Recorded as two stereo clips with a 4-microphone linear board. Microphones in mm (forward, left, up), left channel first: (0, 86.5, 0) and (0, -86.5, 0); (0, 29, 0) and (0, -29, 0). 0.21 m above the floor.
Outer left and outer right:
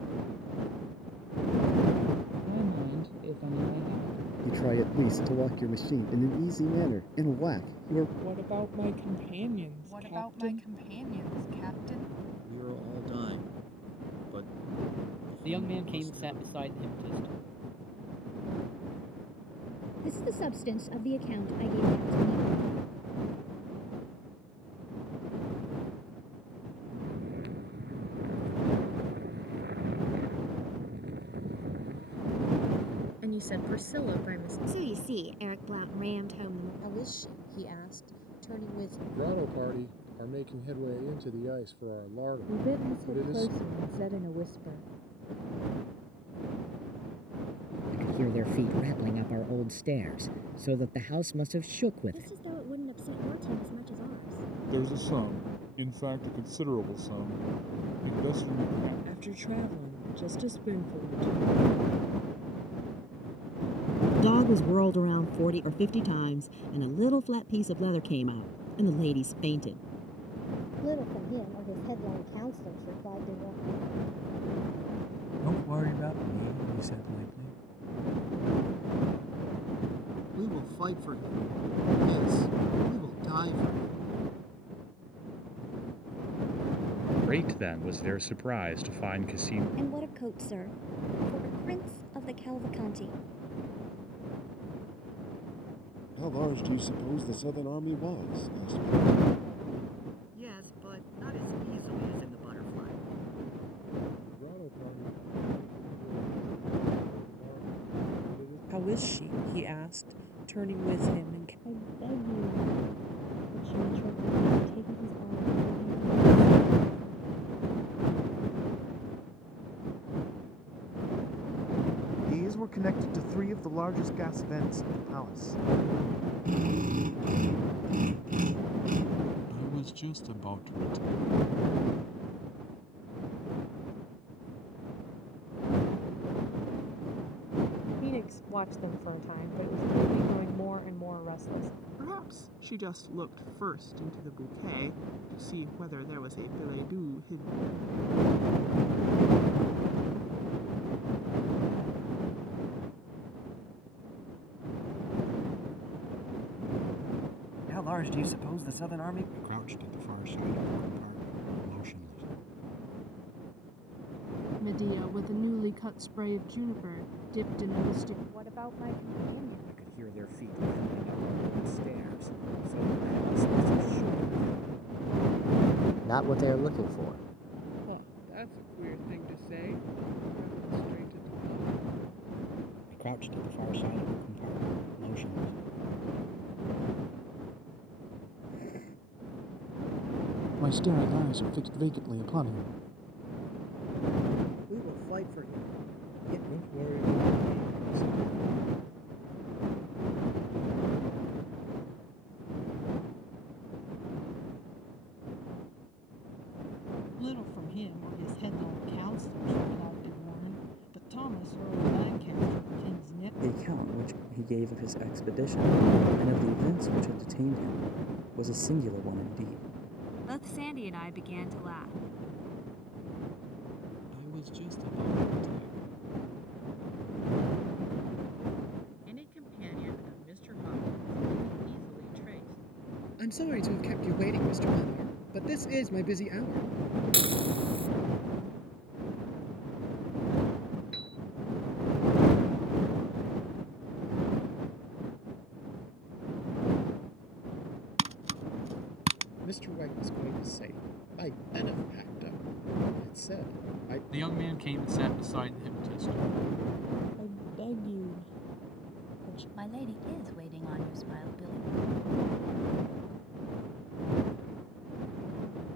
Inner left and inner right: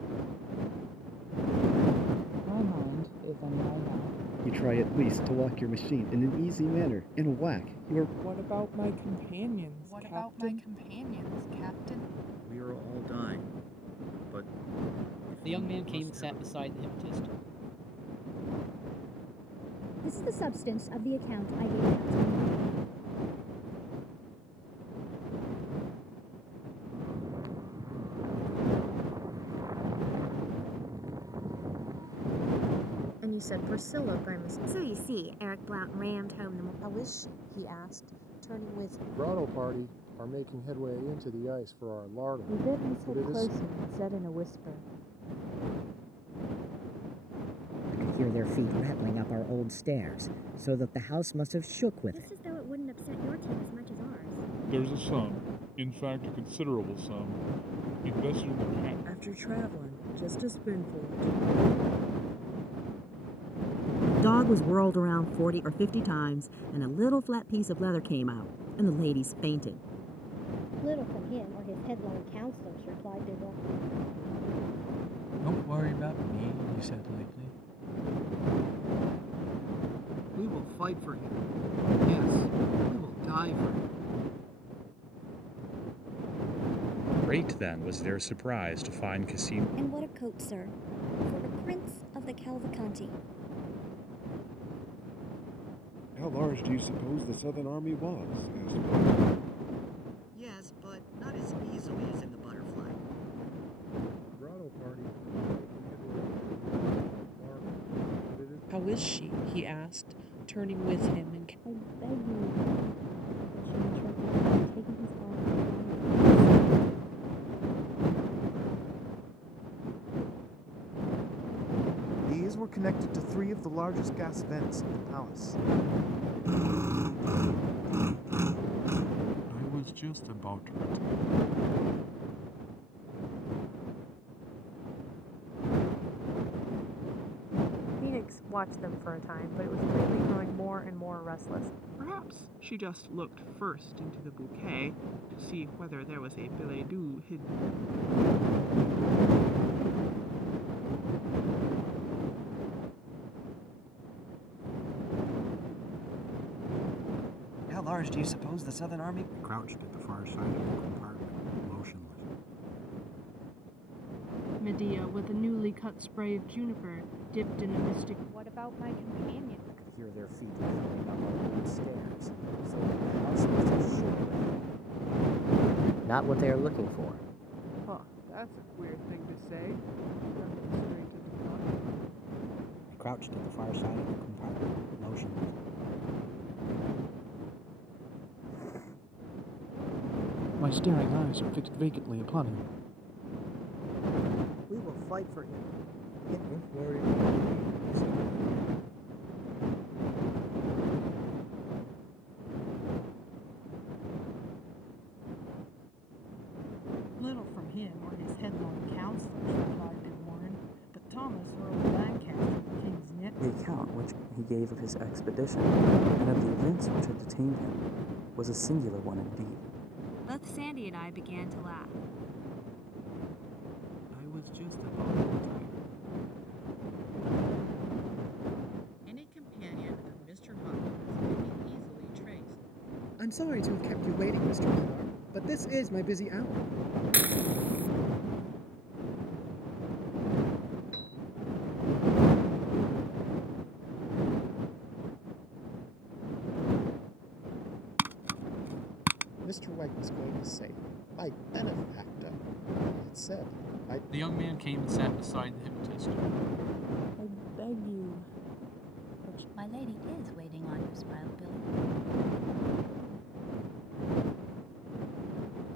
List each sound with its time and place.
2.5 s a woman speaking: 75° right (ahead or behind)
4.4 s a man speaking: 20° left (ahead or behind)
8.2 s a woman speaking: 45° right (ahead or behind)
9.8 s a woman speaking: 5° left (ahead or behind)
12.5 s a man speaking: 35° right (ahead or behind)
15.4 s a man speaking: 10° right (ahead or behind)
20.0 s a woman speaking: 50° left (ahead or behind)
26.9 s snoring: 80° right
33.2 s a woman speaking: 65° right (ahead or behind)
34.7 s a woman speaking: 40° right (ahead or behind)
36.8 s a woman speaking: 55° left (ahead or behind)
39.1 s a man speaking: 80° right
42.5 s a woman speaking: 60° right (ahead or behind)
47.9 s a man speaking: 55° right (ahead or behind)
52.1 s a woman speaking: 30° right (ahead or behind)
54.7 s a man speaking: 20° right (ahead or behind)
59.0 s a woman speaking: 45° right (ahead or behind)
64.2 s a woman speaking: 45° left (ahead or behind)
70.8 s a woman speaking: 20° left (ahead or behind)
75.4 s a man speaking: 15° left (ahead or behind)
80.4 s a man speaking: 30° right (ahead or behind)
87.3 s a man speaking: 5° right (ahead or behind)
89.8 s a woman speaking: 5° left (ahead or behind)
96.2 s a man speaking: 30° left (ahead or behind)
100.3 s a man speaking: 10° right (ahead or behind)
104.3 s a man speaking: 45° left (ahead or behind)
108.7 s a woman speaking: 15° right (ahead or behind)
111.7 s a woman speaking: 35° left (ahead or behind)
122.3 s a man speaking: 5° left (ahead or behind)
126.5 s a drill: 55° right (ahead or behind)
129.5 s a man speaking: 35° left (ahead or behind)
138.0 s a woman speaking: 40° left (ahead or behind)
142.0 s a woman speaking: 25° right (ahead or behind)
157.7 s a man speaking: 10° left (ahead or behind)
159.3 s a man speaking: 50° right (ahead or behind)
164.6 s a woman speaking: 25° right (ahead or behind)
168.3 s a woman speaking: 20° right (ahead or behind)
169.7 s a man speaking: 85° right
176.1 s a man speaking: 25° left (ahead or behind)
177.9 s a woman speaking: 60° right (ahead or behind)
182.9 s a man speaking: 50° left (ahead or behind)
188.5 s a drawer: 55° left (ahead or behind)
190.6 s a man speaking: 25° right (ahead or behind)
194.7 s a man speaking: 60° right (ahead or behind)
196.5 s a man speaking: 50° left (ahead or behind)
207.2 s a woman speaking: 40° left (ahead or behind)
213.4 s a man speaking: 55° right (ahead or behind)
220.3 s a woman speaking: centre (ahead or behind)
224.1 s a man speaking: 35° right (ahead or behind)
229.1 s a woman speaking: 10° right (ahead or behind)
233.2 s a man speaking: 60° left (ahead or behind)
237.1 s dishes clattering: 35° right (ahead or behind)
240.9 s a piano: 75° right (ahead or behind)
248.0 s tapping: 40° right (ahead or behind)
249.4 s a man speaking: 75° left (ahead or behind)
254.1 s a man speaking: 5° right (ahead or behind)
257.2 s a woman speaking: 35° left (ahead or behind)
259.6 s a woman speaking: centre (ahead or behind)